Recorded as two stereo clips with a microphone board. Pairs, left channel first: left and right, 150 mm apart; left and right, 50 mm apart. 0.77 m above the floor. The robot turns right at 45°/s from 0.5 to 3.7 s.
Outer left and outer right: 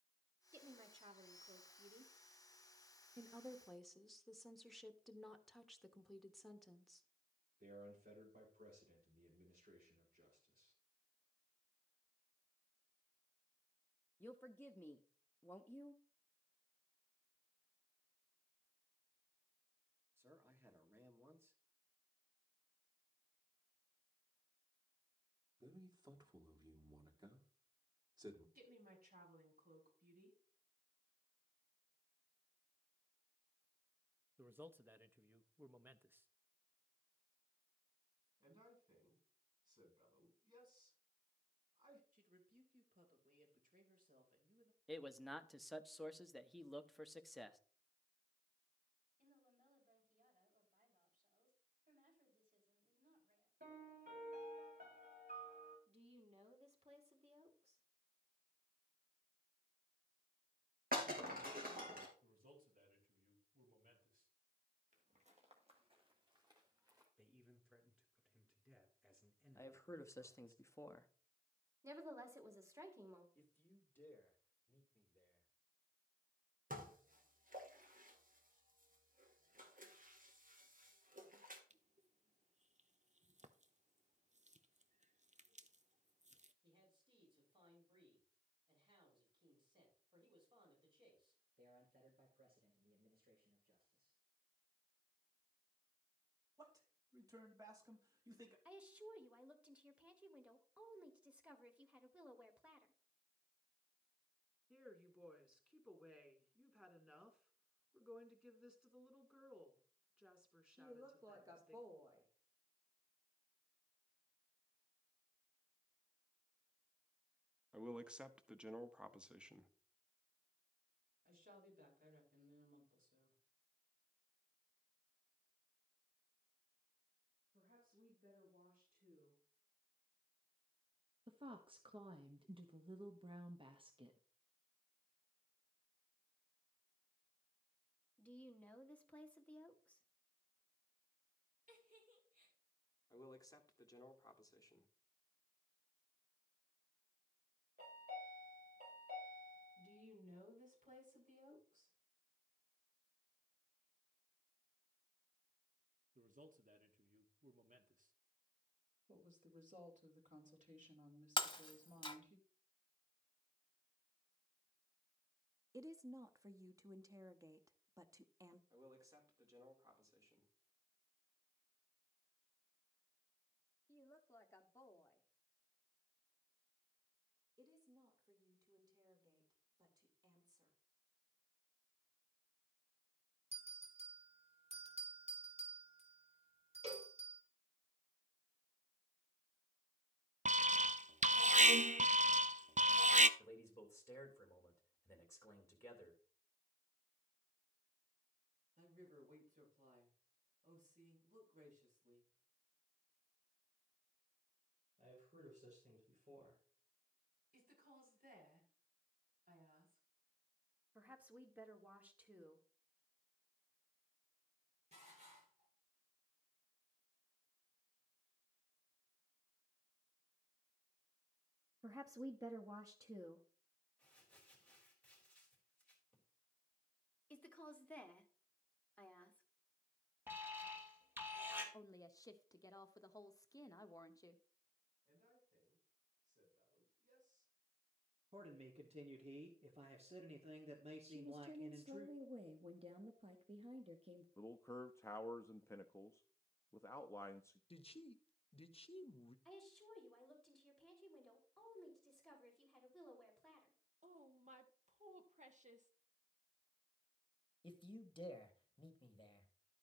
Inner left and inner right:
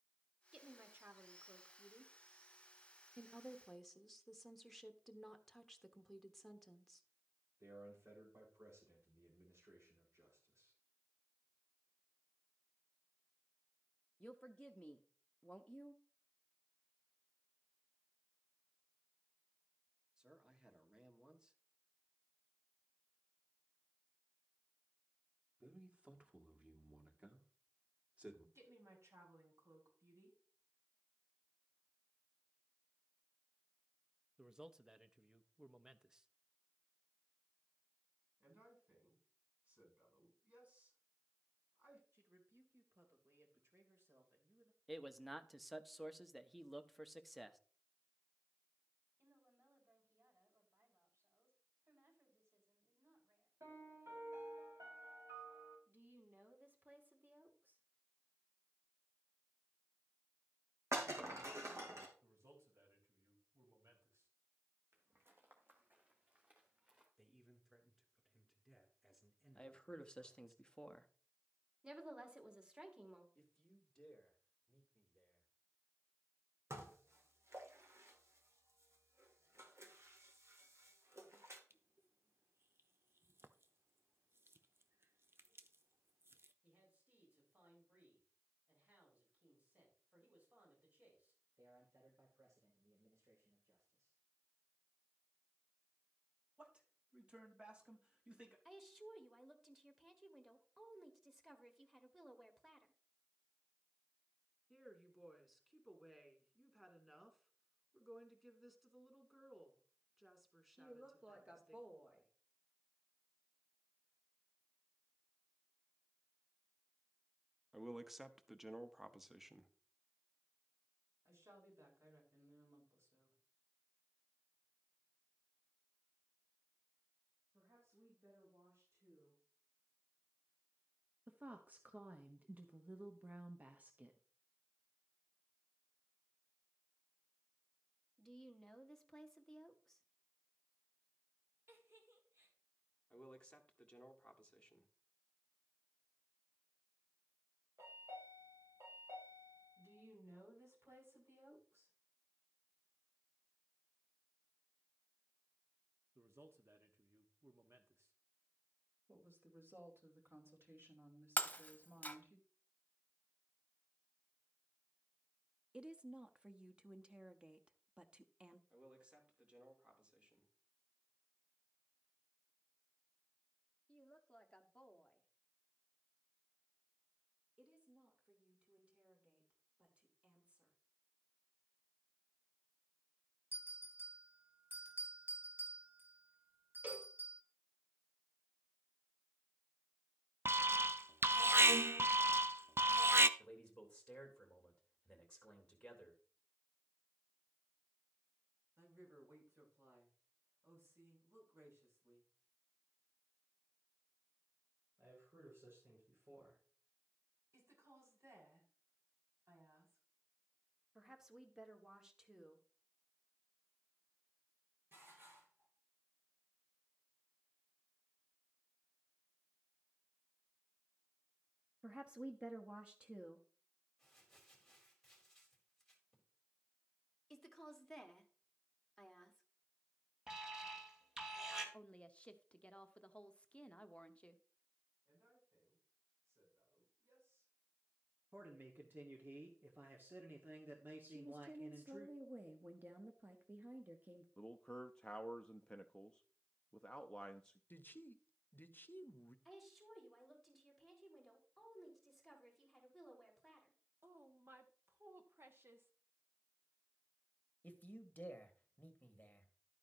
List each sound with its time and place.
0.5 s a woman speaking: 160° right, 1.5 m; by 2.1 s 90° right, 1.5 m
3.2 s a woman speaking: 15° right (ahead or behind), 1.1 m; by 7.1 s centre (ahead or behind), 1.1 m
7.6 s a man speaking: 75° right (ahead or behind), 4 m
14.2 s a woman speaking: 15° left (ahead or behind), 0.6 m
20.2 s a man speaking: 15° right (ahead or behind), 1.5 m
25.6 s a man speaking: 25° right (ahead or behind), 1.8 m
28.6 s a woman speaking: 80° right, 5 m
34.4 s a man speaking: 15° right (ahead or behind), 0.7 m
38.4 s a man speaking: 30° right (ahead or behind), 8 m
42.1 s a woman speaking: 65° right (ahead or behind), 3 m
44.9 s a man speaking: centre (ahead or behind), 0.8 m
49.2 s a woman speaking: 70° right (ahead or behind), 5.5 m
53.6 s a piano: 80° right, 5 m
55.9 s a woman speaking: 45° right (ahead or behind), 2.5 m
60.9 s breaking glass: 70° right (ahead or behind), 3 m
62.2 s a man speaking: 65° right (ahead or behind), 3.5 m
64.9 s footsteps: 55° right (ahead or behind), 1.7 m; by 67.1 s 25° right (ahead or behind), 3 m
67.2 s a man speaking: 10° right (ahead or behind), 3 m
69.5 s a man speaking: 20° left (ahead or behind), 0.8 m
71.8 s a woman speaking: 20° right (ahead or behind), 1.9 m
73.3 s a man speaking: 15° left (ahead or behind), 2.5 m
76.7 s dishes clattering: 60° right (ahead or behind), 1.6 m
81.7 s crushing: 50° right (ahead or behind), 0.7 m
86.6 s a man speaking: 30° right (ahead or behind), 7.5 m
91.6 s a man speaking: 75° right (ahead or behind), 2.5 m
96.6 s a man speaking: 25° right (ahead or behind), 3.5 m
98.7 s a woman speaking: 10° right (ahead or behind), 1.5 m
104.7 s a woman speaking: 5° right (ahead or behind), 2.5 m
110.8 s a woman speaking: 20° right (ahead or behind), 2.5 m
117.7 s a man speaking: 5° right (ahead or behind), 0.8 m
121.2 s a woman speaking: 80° right, 7 m
127.5 s a woman speaking: 80° right, 5.5 m
131.3 s a woman speaking: 35° right (ahead or behind), 0.9 m
138.2 s a woman speaking: 10° left (ahead or behind), 1.3 m
141.7 s a giggle: 65° right (ahead or behind), 2 m
143.1 s a man speaking: 25° left (ahead or behind), 1.5 m
147.8 s a chime: 85° right, 5.5 m
149.8 s a woman speaking: 60° right (ahead or behind), 7 m
156.2 s a man speaking: 60° right (ahead or behind), 1.0 m
159.1 s a woman speaking: 55° right (ahead or behind), 3 m
161.4 s breaking glass: 30° left (ahead or behind), 0.9 m
165.7 s a woman speaking: 20° right (ahead or behind), 0.9 m
168.7 s a man speaking: 20° right (ahead or behind), 2.5 m
173.9 s a woman speaking: 20° left (ahead or behind), 1.4 m
177.6 s a woman speaking: 25° right (ahead or behind), 3 m
183.5 s a bell: 45° right (ahead or behind), 2.5 m
186.8 s a cowbell: 45° right (ahead or behind), 2.5 m
190.4 s an alarm: 50° right (ahead or behind), 0.5 m
193.4 s a man speaking: 20° left (ahead or behind), 3 m
198.8 s a man speaking: 55° right (ahead or behind), 9 m
205.0 s a man speaking: 55° right (ahead or behind), 5 m
207.5 s a woman speaking: 85° right, 6 m
210.9 s a woman speaking: 10° right (ahead or behind), 1.7 m
214.9 s dishes clattering: 50° right (ahead or behind), 8.5 m
221.8 s a woman speaking: 25° right (ahead or behind), 0.9 m
224.0 s crumpling: 10° left (ahead or behind), 3.5 m
227.3 s a woman speaking: 10° left (ahead or behind), 1.8 m
230.3 s an alarm: 15° right (ahead or behind), 2.5 m
231.7 s a woman speaking: 25° left (ahead or behind), 0.8 m
235.1 s a man speaking: 55° right (ahead or behind), 7 m
238.3 s a man speaking: 45° right (ahead or behind), 1.5 m
241.1 s a woman speaking: 40° right (ahead or behind), 1.0 m
244.4 s a man speaking: 20° left (ahead or behind), 0.6 m
247.7 s a man speaking: 40° left (ahead or behind), 0.7 m
249.4 s a woman speaking: 5° left (ahead or behind), 4.5 m
254.0 s a woman speaking: 50° right (ahead or behind), 1.5 m
257.6 s a man speaking: 35° left (ahead or behind), 1.4 m